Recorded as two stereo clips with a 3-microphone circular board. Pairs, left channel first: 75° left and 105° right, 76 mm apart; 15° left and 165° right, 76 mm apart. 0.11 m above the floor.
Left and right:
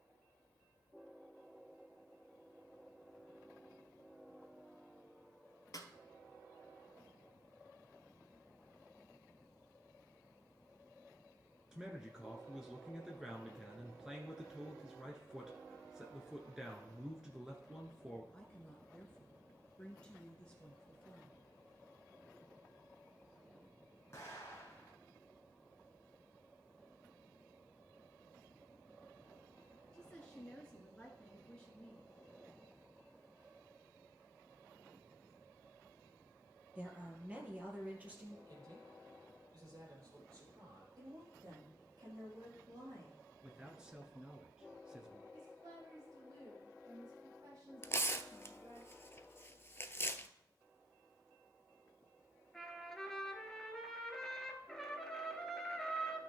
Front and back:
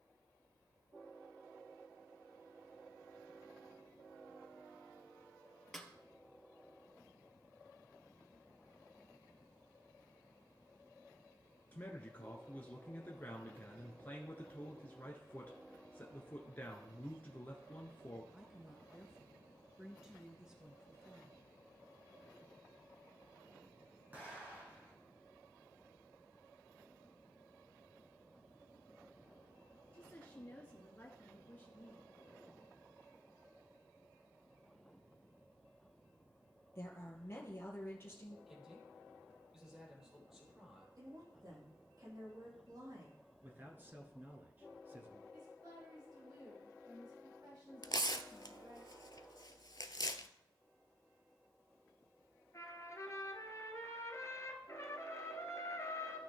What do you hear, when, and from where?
5.7 s a snare drum: 105° left, 0.9 m
11.7 s a man speaking: 30° right, 1.3 m
18.3 s a woman speaking: 130° left, 1.1 m
24.1 s an explosion: 130° left, 3 m
29.9 s a woman speaking: 20° left, 1.4 m
36.8 s a woman speaking: 35° right, 2.5 m
38.5 s a woman speaking: 80° right, 3.5 m
41.0 s a woman speaking: 135° right, 4 m
43.4 s a man speaking: 170° right, 1.2 m
45.3 s a woman speaking: 140° right, 5 m
47.8 s tearing paper: 25° left, 0.5 m
52.5 s a trumpet: 5° right, 1.1 m